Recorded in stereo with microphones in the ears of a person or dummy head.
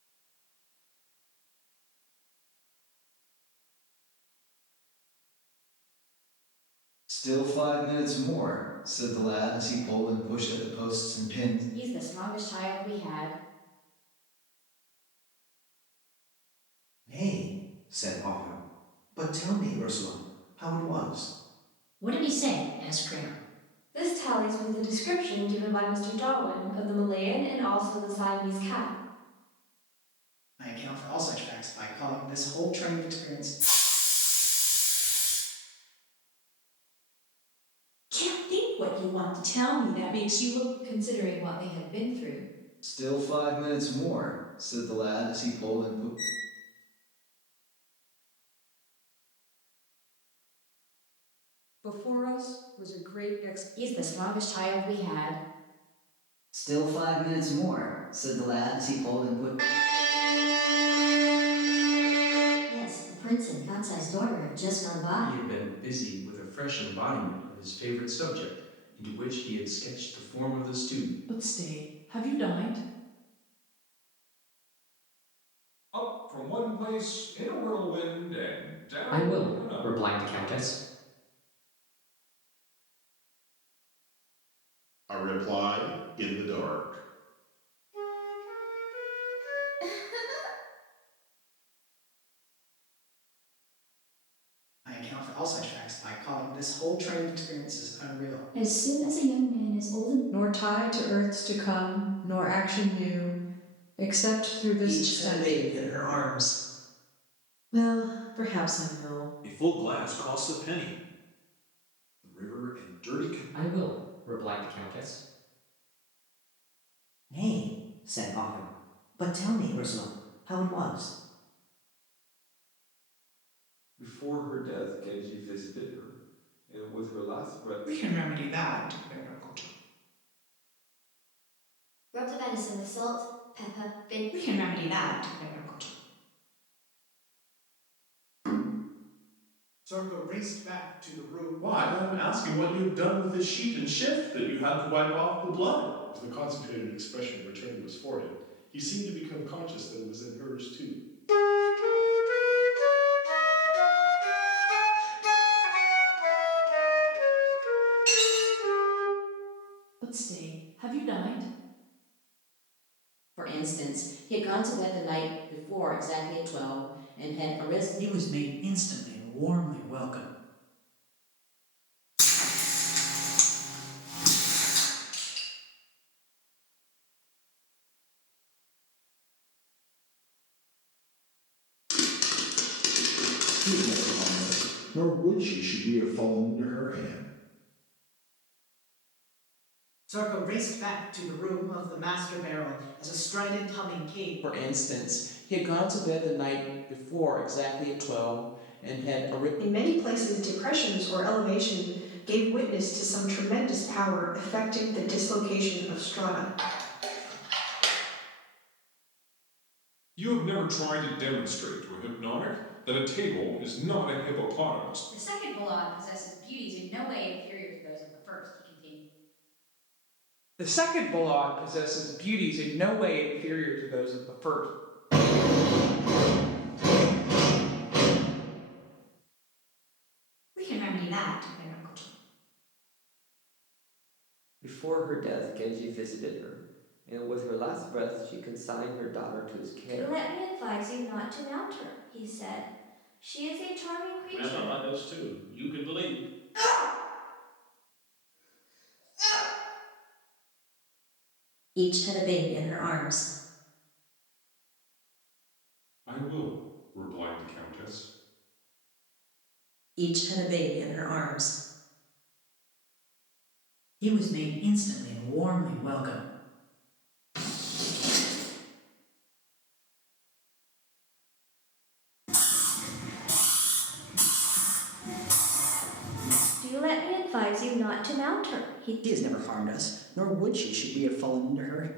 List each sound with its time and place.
7.1 s a man speaking: 40° left (ahead or behind), 1.8 m
11.7 s a woman speaking: 30° left (ahead or behind), 0.8 m
17.1 s a man speaking: centre (ahead or behind), 1.5 m
22.0 s a man speaking: 5° left (ahead or behind), 0.9 m
23.9 s a woman speaking: 55° left (ahead or behind), 1.9 m
30.6 s a man speaking: 45° left (ahead or behind), 1.6 m
33.6 s a hiss: 50° left (ahead or behind), 0.5 m
38.1 s a woman speaking: 45° left (ahead or behind), 1.6 m
40.7 s a woman speaking: 30° left (ahead or behind), 1.7 m
42.8 s a man speaking: 35° left (ahead or behind), 1.3 m
46.2 s a squeak: 75° left (ahead or behind), 0.5 m
51.8 s a woman speaking: 70° left (ahead or behind), 0.6 m
53.8 s a woman speaking: 75° right (ahead or behind), 0.8 m
56.5 s a man speaking: 5° right (ahead or behind), 0.9 m
59.6 s a violin: 70° right (ahead or behind), 0.6 m
62.7 s a woman speaking: 30° left (ahead or behind), 2.0 m
65.2 s a man speaking: 85° left, 1.3 m
71.3 s a woman speaking: 10° left (ahead or behind), 0.6 m
75.9 s a man speaking: 80° left, 1.6 m
79.1 s a man speaking: 15° left (ahead or behind), 0.6 m
85.1 s a man speaking: 15° right (ahead or behind), 0.9 m
87.9 s a flute: 50° left (ahead or behind), 2.0 m
89.8 s a giggle: 15° left (ahead or behind), 1.7 m
94.8 s a man speaking: 5° left (ahead or behind), 1.9 m
98.5 s a woman speaking: 35° right (ahead or behind), 1.2 m
100.3 s a woman speaking: 20° left (ahead or behind), 0.5 m
104.8 s a woman speaking: 60° left (ahead or behind), 1.9 m
107.7 s a woman speaking: 40° left (ahead or behind), 0.9 m
109.4 s a man speaking: 45° left (ahead or behind), 0.7 m
112.2 s a man speaking: 10° left (ahead or behind), 1.4 m
113.5 s a man speaking: 50° right (ahead or behind), 1.5 m
117.3 s a man speaking: 25° left (ahead or behind), 0.7 m
124.0 s a man speaking: 25° left (ahead or behind), 1.2 m
127.8 s a woman speaking: 45° right (ahead or behind), 1.0 m
132.1 s a woman speaking: 50° left (ahead or behind), 1.8 m
134.3 s a woman speaking: 30° left (ahead or behind), 0.7 m
138.4 s knocking: 50° right (ahead or behind), 1.2 m
139.9 s a man speaking: centre (ahead or behind), 1.5 m
141.6 s a man speaking: 45° right (ahead or behind), 1.2 m
146.1 s a man speaking: centre (ahead or behind), 1.3 m
151.3 s a flute: 60° left (ahead or behind), 0.6 m
158.1 s dishes clattering: 15° left (ahead or behind), 1.7 m
160.0 s a woman speaking: 55° right (ahead or behind), 0.5 m
163.4 s a woman speaking: 40° left (ahead or behind), 1.0 m
168.0 s a man speaking: 85° right, 0.9 m
172.2 s frying: 55° left (ahead or behind), 1.6 m
175.1 s crushing: 45° left (ahead or behind), 1.7 m
181.9 s a pop: 85° left, 0.5 m
183.7 s a man speaking: 15° left (ahead or behind), 0.7 m
190.1 s a man speaking: 55° left (ahead or behind), 1.7 m
194.4 s a woman speaking: 50° left (ahead or behind), 0.6 m
199.6 s a woman speaking: 10° left (ahead or behind), 1.2 m
206.6 s a squeak: 25° right (ahead or behind), 0.6 m
210.2 s a man speaking: 45° left (ahead or behind), 0.8 m
215.1 s a woman speaking: 65° left (ahead or behind), 1.2 m
220.6 s a woman speaking: 5° left (ahead or behind), 0.6 m
225.1 s a drill: 20° right (ahead or behind), 1.5 m
230.6 s a woman speaking: 65° left (ahead or behind), 1.0 m
234.6 s a man speaking: 40° right (ahead or behind), 0.5 m
239.9 s a woman speaking: centre (ahead or behind), 1.3 m
244.2 s a man speaking: 5° right (ahead or behind), 1.2 m
246.6 s a shout: 35° left (ahead or behind), 0.6 m
251.8 s a woman speaking: 10° left (ahead or behind), 0.6 m
256.1 s a man speaking: 45° left (ahead or behind), 1.6 m
260.0 s a woman speaking: 50° right (ahead or behind), 0.7 m
264.0 s a man speaking: 55° left (ahead or behind), 1.0 m
267.4 s scissors: 20° left (ahead or behind), 1.4 m
272.3 s a scream: 15° left (ahead or behind), 0.7 m
276.6 s a woman speaking: 5° right (ahead or behind), 0.6 m
279.0 s a man speaking: 65° right (ahead or behind), 0.5 m